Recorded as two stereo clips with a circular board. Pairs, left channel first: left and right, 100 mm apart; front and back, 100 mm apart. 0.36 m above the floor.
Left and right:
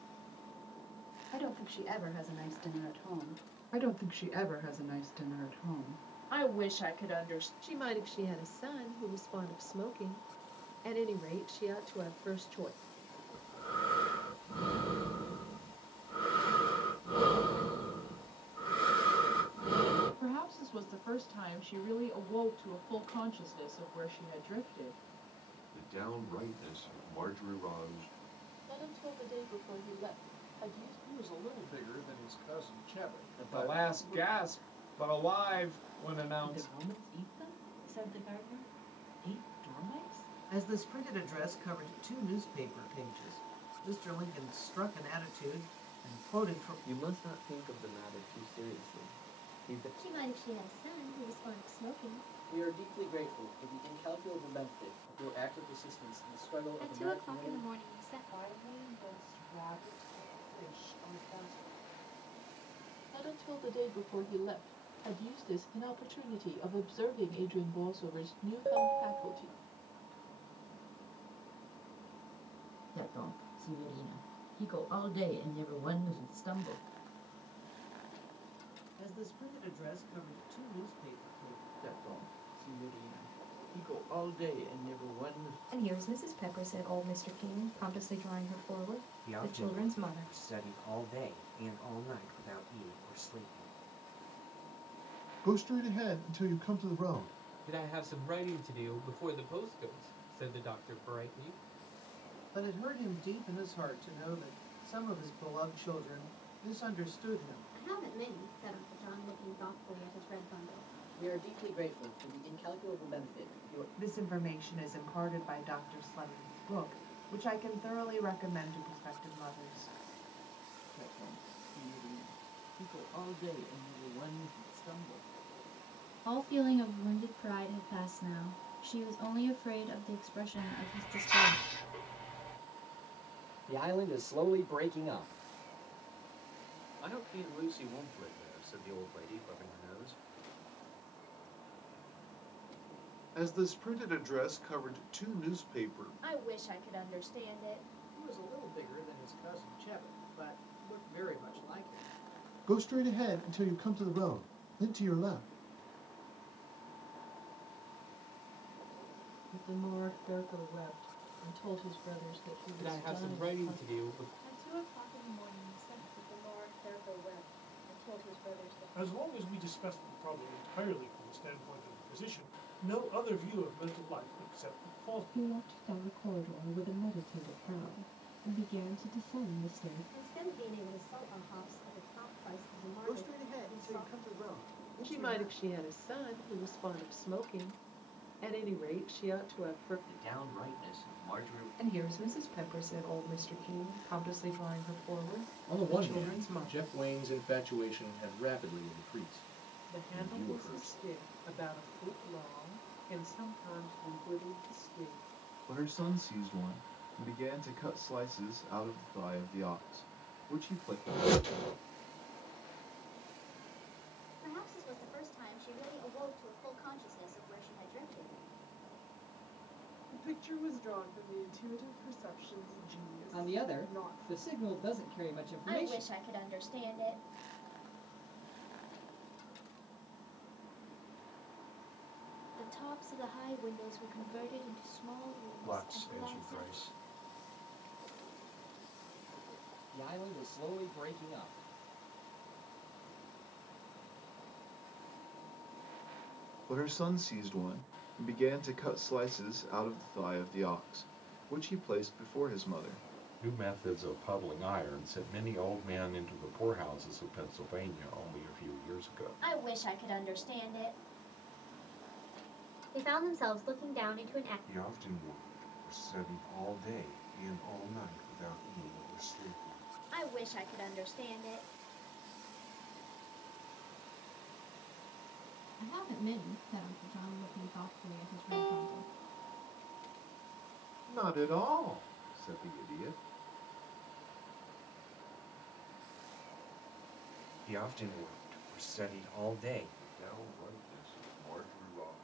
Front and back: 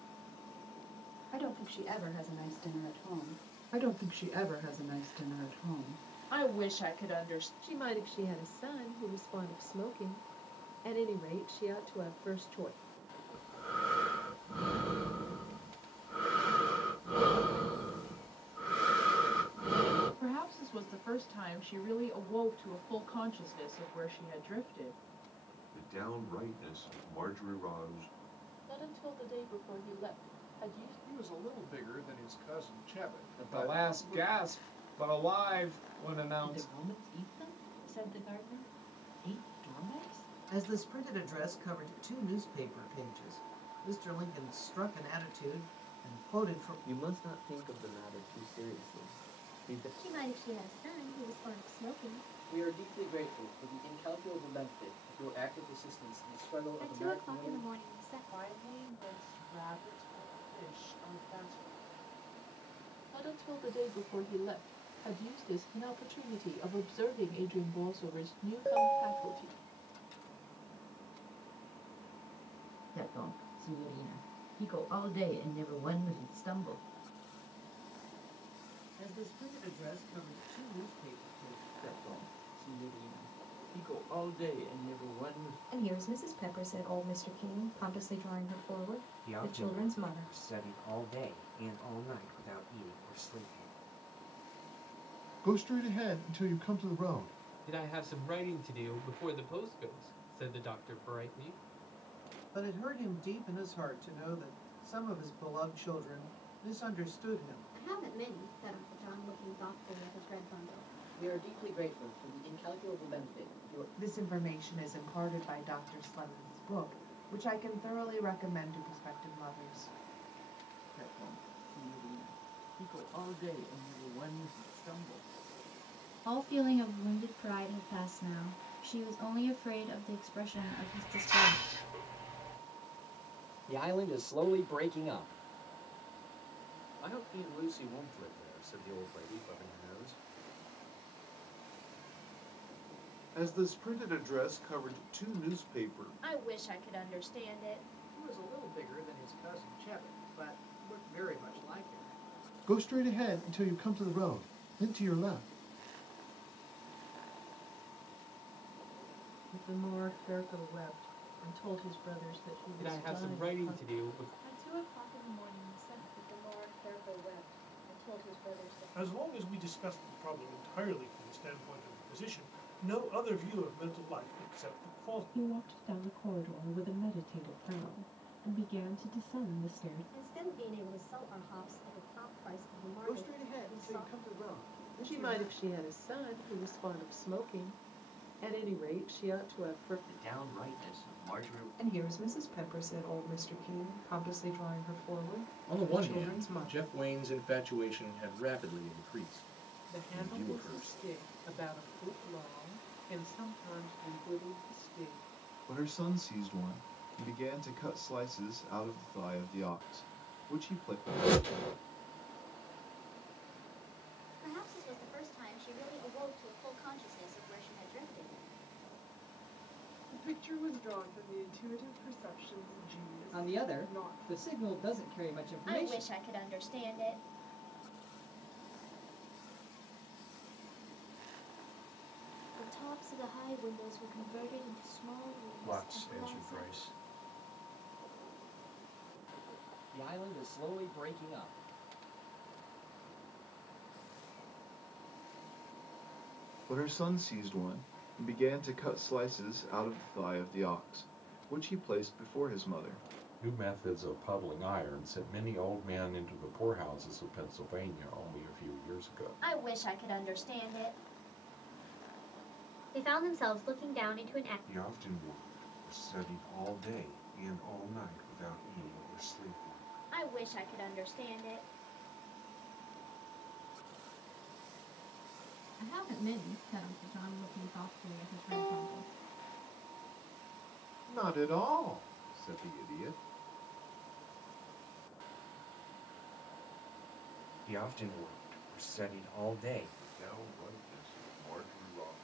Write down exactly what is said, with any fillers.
I don't think she ever has a nice dinner at home. I don't think she ever has a nice dinner at home. I wish I could understand. She might if she had a son who was fond of smoking. At any rate, she ought to have first choice. Perhaps this was the first time she really awoke to a full consciousness of where she had drifted. The downrightness of Marjorie Rose. Let him till the day before he left. He was a little bigger than his cousin Chevick. At the last gasp, but alive when announced. Did the Romans eat them? Said the gardener. Eight dormice? As this printed address covered two newspaper pages, Mister Lincoln struck an attitude and quoted from... You must not think of the matter too seriously. She might if she had a son who was fond of smoking. We are deeply grateful for the incalculable benefit of your active assistance in the struggle of American women. At two o'clock in the morning, we sat finally roast rabbit and fish on the council. Not until the day before he left had used this inopportunity of observing Adrian Borlsover's newfound faculty. That dog, Signorina. He go all day and never one little stumble. As this printed address covered two newspaper pages. That dog, Signorina. He go all day and never one little... And here's Missus Pepper, said old Mister King, pompously drawing her forward, the, the children's mother. Studied all day and all night without eating or sleeping. Go straight ahead until you come to the road. Did I have some writing to do before the post goes? Said the doctor brightly. But it hurt him deep in his heart to know that some of his beloved children misunderstood him. I haven't many, said Uncle John, looking thoughtfully at his red bundle. We are deeply grateful for the incalculable benefit of your... This information is imparted by Doctor Slemmon's book, which I can thoroughly recommend to prospective mothers. That one, Signorina. He go all day and never one stumble. All feeling of wounded pride had passed now. She was only afraid of the expression of his distress. The island is slowly breaking up. I hope he and Lucy won't live there, said the old lady, rubbing her nose. As this printed address covered two newspapers. I wish I could understand it. He was a little bigger than his cousin Chevick, but looked very much like him. Go straight ahead until you come to the road, then to your left. But the Lord Ferko wept and told his brothers that he was dying. Did I have some writing to do? At two o'clock in the morning, we sent that the Lord Ferko wept and told his brothers that... As long as we discussed the problem entirely from the standpoint of the physician, no other view of mental life except the quality. He walked down the corridor with a meditative frown and began to descend the stairs. Instead of being able to sell our hops at the top price of the market... Go straight ahead until you come to the road. She might if she had a son who was fond of smoking. At any rate, she ought to have first... The downrightness of Marjorie... And here's Missus Pepper, said old Mister King, pompously drawing her forward. On the, the one hand, mother. Jeff Wayne's infatuation had rapidly increased. The handle was a stick about a foot long, and sometimes we whittled the stick. But her son seized one and began to cut slices out of the thigh of the ox, which he flicked. Perhaps this was the first time she really awoke to a full consciousness of where she had drifted. The picture was drawn from the intuitive perceptions of genius. On the other, not the signal doesn't carry much information. I wish I could understand it. The tops of the high windows were converted into small rooms. Lots, answered Grace. The island is slowly breaking up. But her son seized one and began to cut slices out of the thigh of the ox, which he placed before his mother. New methods of puddling iron sent many old men into the poorhouses of Pennsylvania only a few years ago. I wish I could understand it. They found themselves looking down into an attic. He often worked or studied all day and all night without eating or sleeping. I wish I could understand it. I haven't many, said Uncle John, looking thoughtfully at his red bundle. Not at all, said the idiot. He often worked or studied all day. The downrightness of Marjorie Rock.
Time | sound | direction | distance
1.3 | a woman speaking | 65° left | 1.8 m
3.7 | a woman speaking | 135° left | 1.5 m
6.3 | a woman speaking | 40° left | 1.9 m
7.6 | a woman speaking | 5° left | 0.8 m
13.3 | breathing | 85° left | 2.5 m
20.2 | a woman speaking | 70° left | 2.5 m
25.7 | a man speaking | 55° left | 3 m
28.7 | a woman speaking | 55° right | 1.3 m
31.1 | a man speaking | 95° left | 1.8 m
33.4 | a woman speaking | 140° left | 1.1 m
36.4 | a woman speaking | 65° right | 1.0 m
40.5 | a man speaking | 150° right | 1.6 m
46.9 | a man speaking | 140° right | 0.8 m
50.0 | a woman speaking | 80° left | 2.5 m
52.5 | a man speaking | 50° left | 1.9 m
56.8 | a woman speaking | 175° right | 0.8 m
58.3 | a woman speaking | 85° left | 1.9 m
63.1 | a woman speaking | 55° left | 2.5 m
68.7 | a ringtone | 85° right | 0.5 m
73.0 | a woman speaking | 65° left | 3 m
79.0 | a man speaking | 80° left | 1.9 m
81.8 | a woman speaking | 45° right | 1.4 m
85.7 | a woman speaking | 45° right | 1.7 m
89.2 | a man speaking | 50° left | 1.8 m
95.4 | a man speaking | 110° right | 1.3 m
97.7 | a man speaking | 80° right | 1.7 m
102.5 | a man speaking | 60° left | 2.5 m
107.7 | a woman speaking | 45° left | 1.5 m
111.2 | a man speaking | 60° left | 1.2 m
114.0 | a woman speaking | 25° left | 1.6 m
121.0 | a woman speaking | 75° left | 2 m
126.2 | a woman speaking | 50° left | 2.5 m
130.5 | a hiss | 150° left | 1.5 m
133.7 | a man speaking | 100° right | 1.1 m
137.0 | a man speaking | 25° right | 0.9 m
143.3 | a man speaking | 170° right | 0.9 m
146.2 | a woman speaking | 90° right | 0.9 m
148.2 | a man speaking | 75° left | 2.5 m
152.7 | a man speaking | 110° right | 1.2 m
159.5 | a woman speaking | 55° left | 2.5 m
162.8 | a man speaking | 75° right | 1.1 m
164.4 | a woman speaking | 60° left | 1.9 m
166.2 | a woman speaking | 45° left | 1.2 m
168.9 | a man speaking | 90° left | 1.4 m
175.3 | a woman speaking | 70° left | 3 m
180.1 | a woman speaking | 90° left | 2 m
183.1 | a man speaking | 55° right | 1.1 m
185.0 | a woman speaking | 150° left | 0.8 m
190.1 | a man speaking | 80° left | 3 m
191.8 | a woman speaking | 30° right | 1.6 m
195.7 | a man speaking | 90° left | 2.5 m
199.9 | a woman speaking | 65° left | 1.0 m
205.7 | a man speaking | 90° right | 1.0 m
211.1 | a whoosh | 75° left | 2.5 m
214.4 | a woman speaking | 90° left | 1.3 m
220.1 | a woman speaking | 65° left | 1.3 m
223.3 | a woman speaking | 100° left | 1.8 m
225.7 | a woman speaking | 90° right | 1.1 m
232.6 | a woman speaking | 30° left | 1.0 m
235.6 | a man speaking | 85° left | 3 m
239.9 | a man speaking | 80° left | 2 m
246.7 | a man speaking | 35° left | 0.8 m
253.4 | a man speaking | 155° right | 1.4 m
259.4 | a woman speaking | 55° left | 2.5 m
262.9 | a woman speaking | 80° right | 1.3 m
264.7 | a man speaking | 55° left | 2 m
270.1 | a woman speaking | 35° left | 0.9 m
275.8 | a woman speaking | 70° left | 3 m
278.5 | a piano | 60° left | 3 m
281.1 | a man speaking | 110° right | 0.9 m
287.7 | a man speaking | 5° right | 1.4 m
290.0 | a man speaking | 85° left | 1.7 m